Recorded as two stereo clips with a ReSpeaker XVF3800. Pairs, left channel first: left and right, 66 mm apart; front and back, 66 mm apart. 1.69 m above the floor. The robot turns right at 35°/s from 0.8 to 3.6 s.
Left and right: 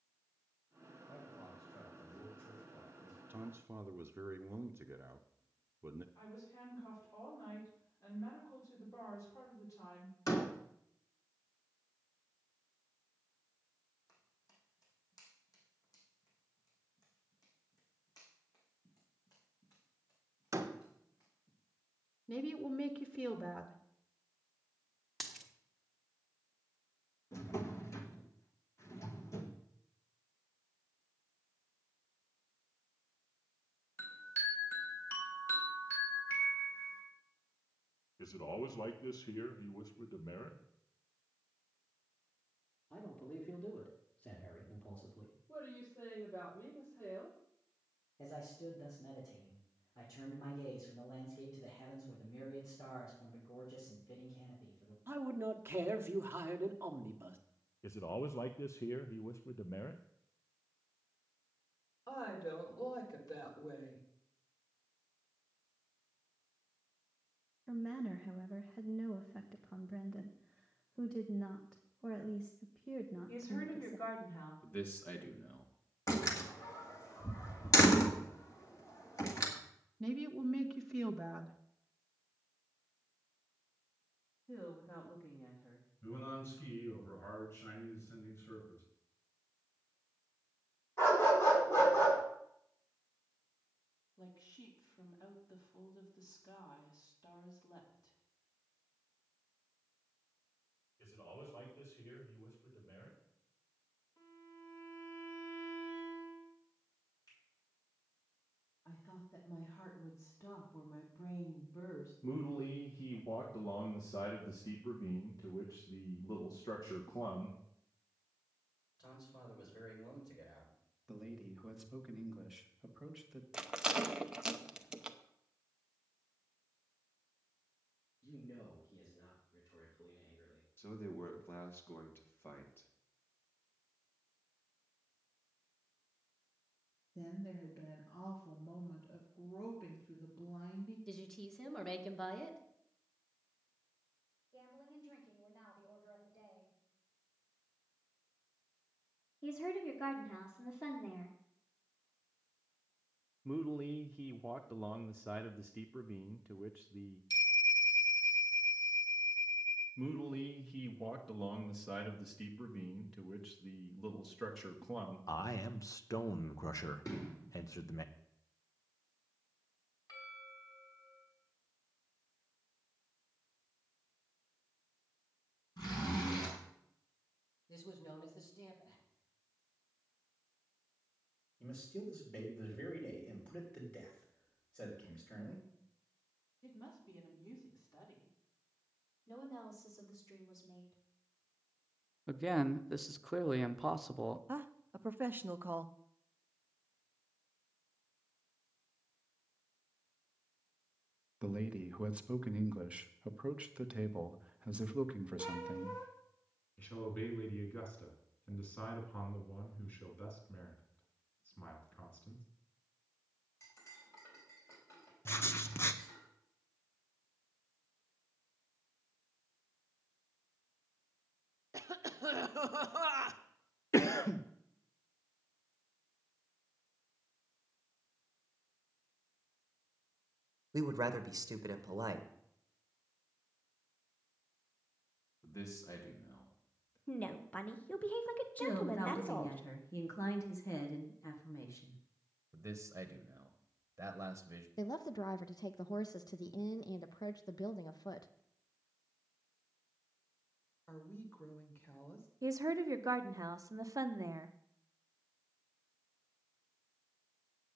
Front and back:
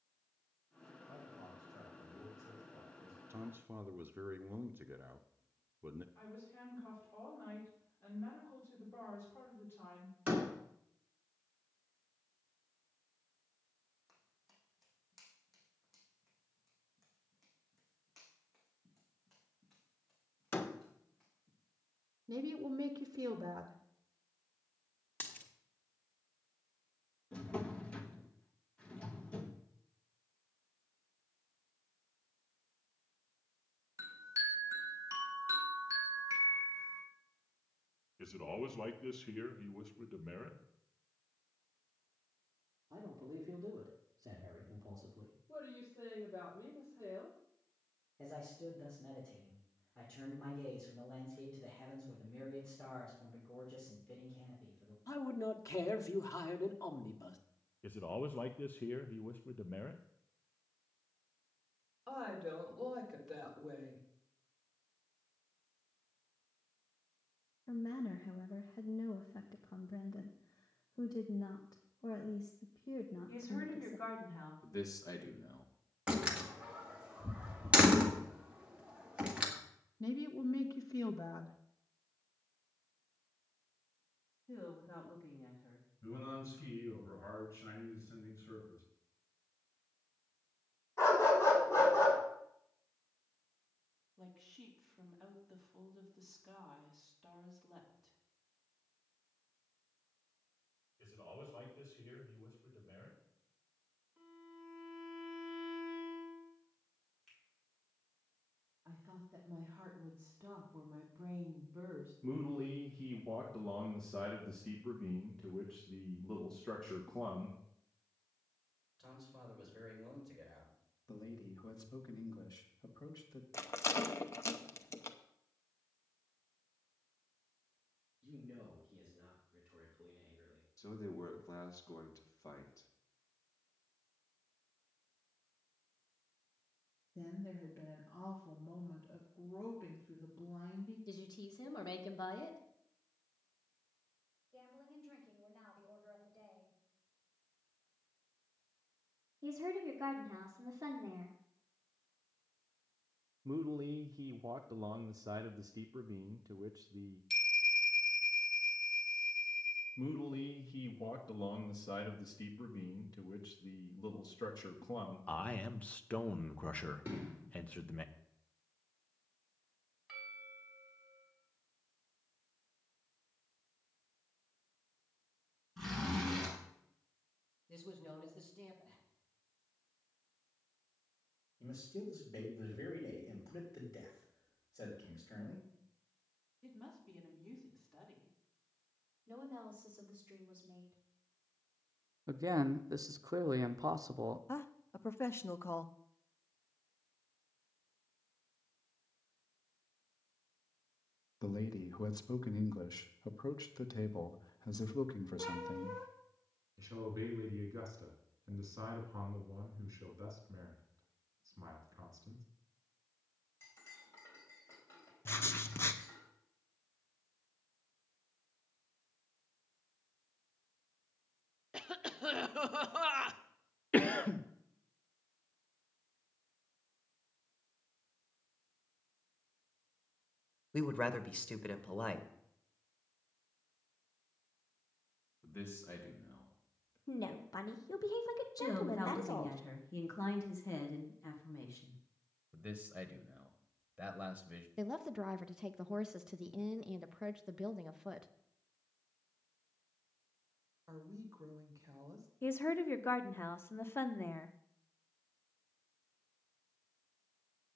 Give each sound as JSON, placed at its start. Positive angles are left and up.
{"t": 1.1, "sound": "a man speaking", "azimuth_deg": -10, "distance_m": 7.0}
{"t": 3.3, "sound": "a man speaking", "azimuth_deg": -140, "distance_m": 0.6}
{"t": 6.2, "sound": "a woman speaking", "azimuth_deg": 55, "distance_m": 6.0}
{"t": 10.3, "sound": "a door slam", "azimuth_deg": 115, "distance_m": 2.5}
{"t": 14.1, "sound": "footsteps", "azimuth_deg": 90, "distance_m": 4.0}
{"t": 20.5, "sound": "a door slam", "azimuth_deg": -55, "distance_m": 1.2}
{"t": 22.3, "sound": "a woman speaking", "azimuth_deg": 165, "distance_m": 0.9}
{"t": 25.2, "sound": "a dropped coin", "azimuth_deg": 5, "distance_m": 1.4}
{"t": 27.3, "sound": "a drawer", "azimuth_deg": 65, "distance_m": 1.2}
{"t": 34.0, "sound": "a chime", "azimuth_deg": 140, "distance_m": 4.0}
{"t": 38.2, "sound": "a man speaking", "azimuth_deg": 80, "distance_m": 1.4}
{"t": 42.9, "sound": "a man speaking", "azimuth_deg": 150, "distance_m": 3.5}
{"t": 45.5, "sound": "a woman speaking", "azimuth_deg": 35, "distance_m": 6.5}
{"t": 48.2, "sound": "a man speaking", "azimuth_deg": 75, "distance_m": 4.5}
{"t": 55.1, "sound": "a man speaking", "azimuth_deg": -35, "distance_m": 1.3}
{"t": 57.8, "sound": "a man speaking", "azimuth_deg": 55, "distance_m": 0.5}
{"t": 62.1, "sound": "a woman speaking", "azimuth_deg": 100, "distance_m": 4.0}
{"t": 67.7, "sound": "a woman speaking", "azimuth_deg": 10, "distance_m": 1.1}
{"t": 73.3, "sound": "a woman speaking", "azimuth_deg": 50, "distance_m": 3.5}
{"t": 74.6, "sound": "a man speaking", "azimuth_deg": 25, "distance_m": 1.7}
{"t": 76.1, "sound": "a door slam", "azimuth_deg": 110, "distance_m": 1.8}
{"t": 80.0, "sound": "a woman speaking", "azimuth_deg": 0, "distance_m": 1.2}
{"t": 84.5, "sound": "a woman speaking", "azimuth_deg": 30, "distance_m": 2.5}
{"t": 86.0, "sound": "a man speaking", "azimuth_deg": 40, "distance_m": 7.5}
{"t": 91.0, "sound": "a dog barking", "azimuth_deg": 45, "distance_m": 5.5}
{"t": 94.2, "sound": "a woman speaking", "azimuth_deg": 90, "distance_m": 3.5}
{"t": 101.0, "sound": "a man speaking", "azimuth_deg": 45, "distance_m": 7.0}
{"t": 104.2, "sound": "a violin", "azimuth_deg": 105, "distance_m": 3.5}
{"t": 107.3, "sound": "a finger snap", "azimuth_deg": 85, "distance_m": 5.5}
{"t": 108.8, "sound": "a woman speaking", "azimuth_deg": 120, "distance_m": 2.0}
{"t": 112.2, "sound": "a man speaking", "azimuth_deg": 80, "distance_m": 1.9}
{"t": 119.0, "sound": "a man speaking", "azimuth_deg": 95, "distance_m": 6.5}
{"t": 121.1, "sound": "a man speaking", "azimuth_deg": -5, "distance_m": 1.8}
{"t": 123.5, "sound": "a rattle", "azimuth_deg": -15, "distance_m": 0.7}
{"t": 128.2, "sound": "a man speaking", "azimuth_deg": 105, "distance_m": 3.0}
{"t": 130.8, "sound": "a man speaking", "azimuth_deg": 35, "distance_m": 2.0}
{"t": 137.2, "sound": "a woman speaking", "azimuth_deg": 50, "distance_m": 2.5}
{"t": 141.1, "sound": "a woman speaking", "azimuth_deg": 5, "distance_m": 1.7}
{"t": 144.5, "sound": "a woman speaking", "azimuth_deg": 80, "distance_m": 8.0}
{"t": 149.4, "sound": "a woman speaking", "azimuth_deg": 140, "distance_m": 1.4}
{"t": 153.4, "sound": "a man speaking", "azimuth_deg": 175, "distance_m": 0.6}
{"t": 157.3, "sound": "a bell", "azimuth_deg": 85, "distance_m": 2.0}
{"t": 160.0, "sound": "a man speaking", "azimuth_deg": 0, "distance_m": 1.3}
{"t": 165.3, "sound": "a man speaking", "azimuth_deg": 65, "distance_m": 0.8}
{"t": 167.1, "sound": "an explosion", "azimuth_deg": 120, "distance_m": 4.5}
{"t": 170.1, "sound": "a bell", "azimuth_deg": 95, "distance_m": 3.5}
{"t": 175.8, "sound": "a zipper", "azimuth_deg": 85, "distance_m": 8.0}
{"t": 177.7, "sound": "a man speaking", "azimuth_deg": 75, "distance_m": 3.0}
{"t": 181.6, "sound": "a man speaking", "azimuth_deg": 35, "distance_m": 3.5}
{"t": 186.6, "sound": "a woman speaking", "azimuth_deg": 85, "distance_m": 4.0}
{"t": 189.3, "sound": "a woman speaking", "azimuth_deg": 120, "distance_m": 3.5}
{"t": 192.3, "sound": "a man speaking", "azimuth_deg": 180, "distance_m": 0.6}
{"t": 194.5, "sound": "a woman speaking", "azimuth_deg": -40, "distance_m": 0.5}
{"t": 201.4, "sound": "a man speaking", "azimuth_deg": -20, "distance_m": 0.9}
{"t": 205.4, "sound": "a cat meowing", "azimuth_deg": 85, "distance_m": 7.0}
{"t": 206.8, "sound": "a man speaking", "azimuth_deg": 145, "distance_m": 3.5}
{"t": 213.6, "sound": "cutlery clinking", "azimuth_deg": 50, "distance_m": 4.5}
{"t": 215.2, "sound": "writing", "azimuth_deg": 45, "distance_m": 0.7}
{"t": 221.7, "sound": "a cough", "azimuth_deg": -105, "distance_m": 0.6}
{"t": 223.9, "sound": "a cough", "azimuth_deg": 60, "distance_m": 0.7}
{"t": 230.7, "sound": "a man speaking", "azimuth_deg": -70, "distance_m": 1.0}
{"t": 235.4, "sound": "a man speaking", "azimuth_deg": 55, "distance_m": 2.5}
{"t": 237.1, "sound": "a woman speaking", "azimuth_deg": 25, "distance_m": 1.0}
{"t": 238.6, "sound": "a woman speaking", "azimuth_deg": 45, "distance_m": 1.7}
{"t": 242.5, "sound": "a man speaking", "azimuth_deg": -110, "distance_m": 0.8}
{"t": 244.8, "sound": "a woman speaking", "azimuth_deg": 100, "distance_m": 0.5}
{"t": 250.9, "sound": "a woman speaking", "azimuth_deg": 145, "distance_m": 1.8}
{"t": 252.4, "sound": "a woman speaking", "azimuth_deg": -55, "distance_m": 0.7}